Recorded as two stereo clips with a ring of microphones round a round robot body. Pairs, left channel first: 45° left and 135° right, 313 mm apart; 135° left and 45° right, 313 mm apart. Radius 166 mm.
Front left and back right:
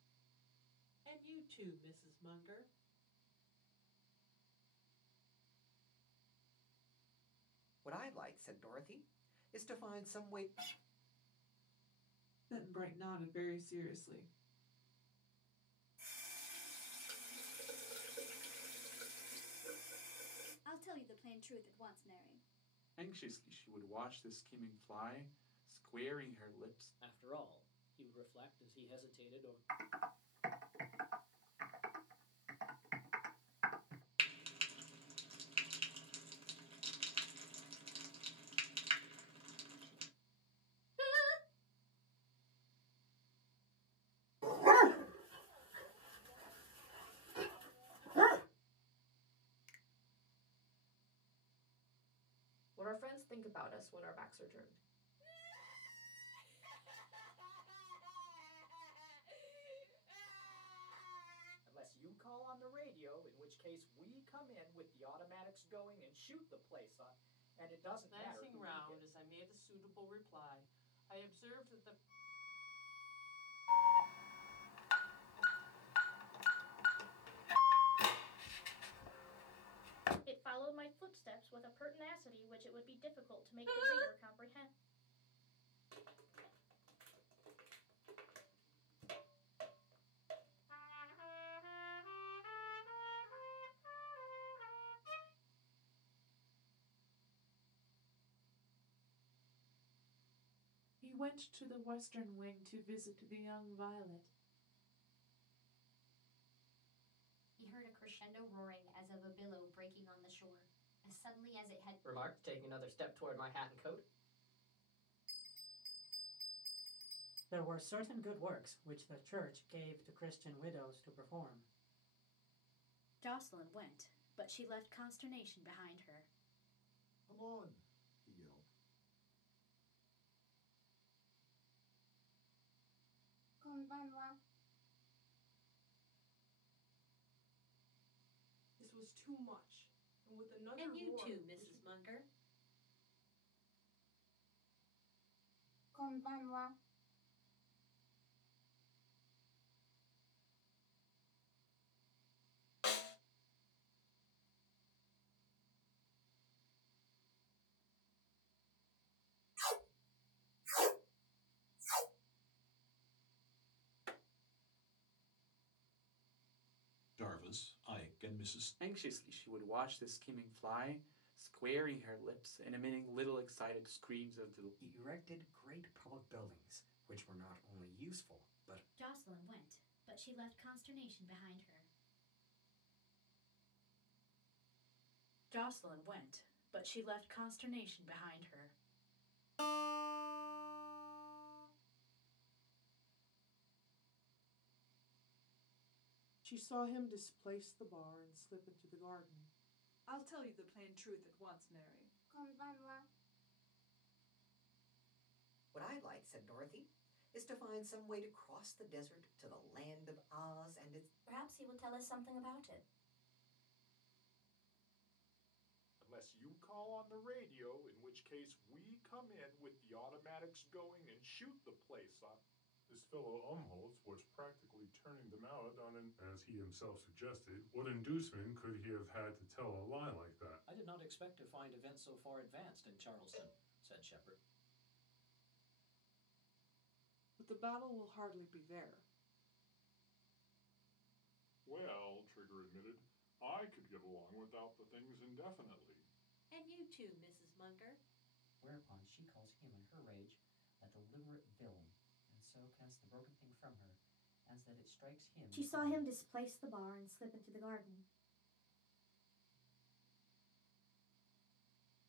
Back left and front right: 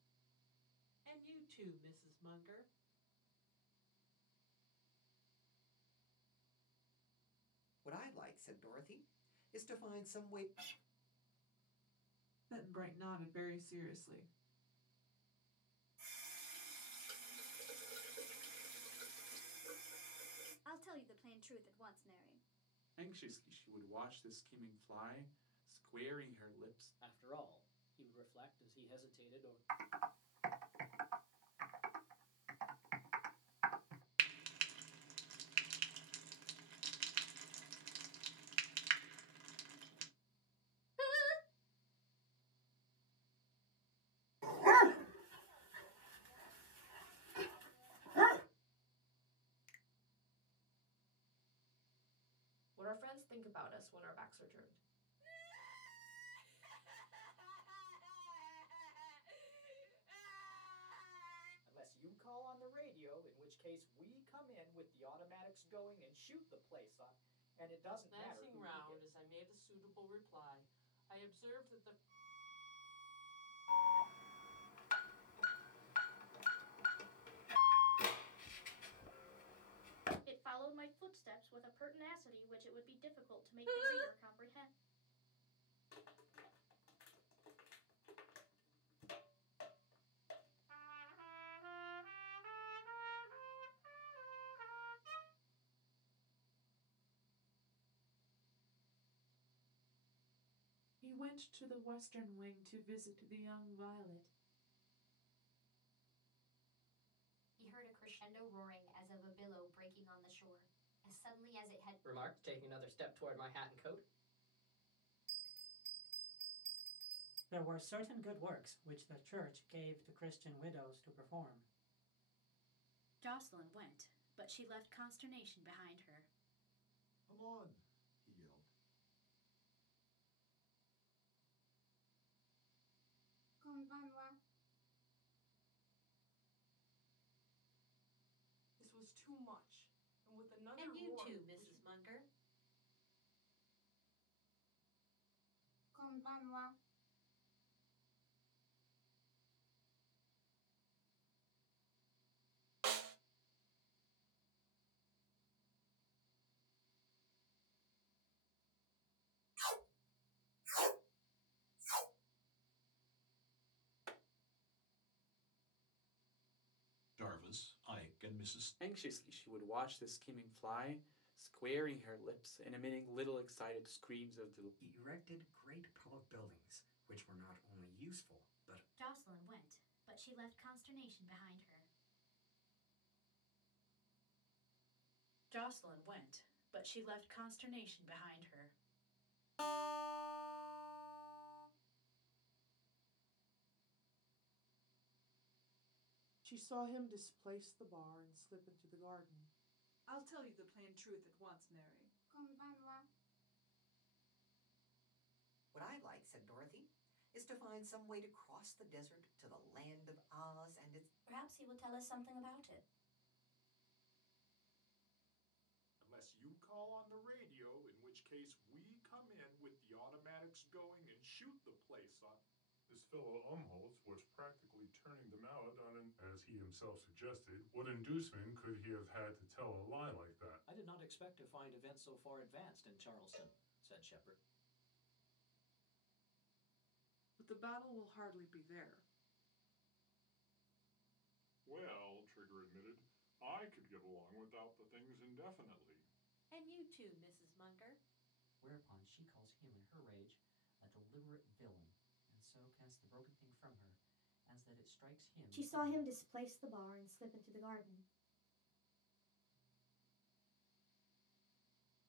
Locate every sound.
1.1 s a woman speaking: 65° right, 2.5 m
7.8 s a man speaking: 125° left, 0.8 m
10.6 s a guitar: 70° right, 2.5 m
12.5 s a woman speaking: 20° right, 1.7 m
16.0 s a running tap: 50° right, 1.7 m
20.6 s a woman speaking: 40° left, 0.8 m
23.0 s a man speaking: 40° right, 1.2 m
27.0 s a man speaking: 85° left, 0.8 m
29.7 s typing on a keyboard: 80° right, 0.7 m
34.2 s frying: 60° right, 0.6 m
41.0 s singing: 135° right, 1.0 m
44.4 s a dog barking: 60° right, 1.5 m
49.7 s a finger snap: 90° left, 0.6 m
52.8 s a woman speaking: 35° right, 1.8 m
55.2 s crying: 65° right, 2.5 m
61.7 s a man speaking: 60° right, 1.9 m
68.1 s a woman speaking: 55° right, 2.5 m
72.1 s a violin: 5° right, 1.0 m
73.7 s an alarm: 75° left, 0.8 m
80.3 s a woman speaking: 40° right, 1.7 m
83.7 s singing: 100° right, 1.4 m
85.9 s a rattle: straight behind, 0.9 m
90.7 s a trumpet: 30° right, 1.1 m
95.0 s a violin: 35° right, 1.6 m
101.0 s a woman speaking: 85° right, 1.2 m
107.6 s a woman speaking: 55° right, 3 m
112.0 s a man speaking: 60° right, 2.5 m
115.3 s a bell: 85° right, 2 m
117.5 s a man speaking: 65° right, 1.1 m
123.2 s a woman speaking: 30° right, 0.9 m
127.3 s a man speaking: 25° right, 1.8 m
133.6 s a woman speaking: 80° right, 1.8 m
138.8 s a woman speaking: 80° right, 2.5 m
140.8 s a woman speaking: 85° right, 2 m
145.9 s a woman speaking: 50° right, 2 m
152.8 s a snare drum: 15° right, 0.6 m
159.6 s tape being pulled: 90° right, 2 m
164.1 s a clap: 80° right, 2.5 m
167.2 s a man speaking: 20° right, 1.5 m
168.8 s a man speaking: 135° right, 1.0 m
174.8 s a man speaking: 60° right, 1.8 m
179.0 s a woman speaking: 75° right, 3 m
185.5 s a woman speaking: 80° right, 2 m
189.6 s a guitar: 50° left, 1.4 m
196.4 s a woman speaking: 5° left, 0.7 m
200.1 s a woman speaking: 50° right, 1.1 m
202.3 s a woman speaking: 85° right, 2.5 m
205.7 s a man speaking: 45° right, 2 m
211.3 s a woman speaking: 50° right, 3 m
216.0 s a man speaking: 40° right, 1.1 m
222.9 s a man speaking: 65° right, 3 m
226.2 s a man speaking: 55° right, 3 m
230.7 s a man speaking: 175° left, 1.1 m
233.3 s a cowbell: 50° right, 1.7 m
237.4 s a woman speaking: 165° left, 1.1 m
241.7 s a man speaking: 20° right, 1.1 m
246.5 s a woman speaking: 60° left, 0.9 m
248.6 s a man speaking: 70° right, 3 m
255.5 s a woman speaking: 65° right, 1.3 m